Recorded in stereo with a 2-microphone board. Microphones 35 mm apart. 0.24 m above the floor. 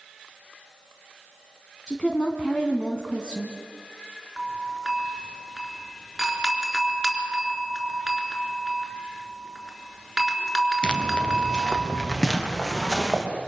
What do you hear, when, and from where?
1.9 s a woman speaking: 25° left (ahead or behind), 1.9 m
4.4 s a doorbell: 5° right (ahead or behind), 4 m
10.8 s footsteps: 30° left (ahead or behind), 2.5 m; by 13.2 s 15° left (ahead or behind), 4.5 m